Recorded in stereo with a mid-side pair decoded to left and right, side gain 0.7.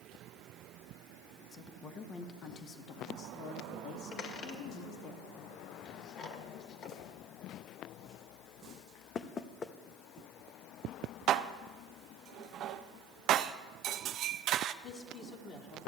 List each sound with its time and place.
1.5 s a woman speaking: 25° left, 1.3 m; by 5.1 s 65° left, 3 m
4.1 s a squeak: 50° left, 2 m
9.2 s knocking: 35° left, 0.8 m
11.3 s dishes clattering: 50° right, 0.6 m
14.8 s a woman speaking: 40° left, 2 m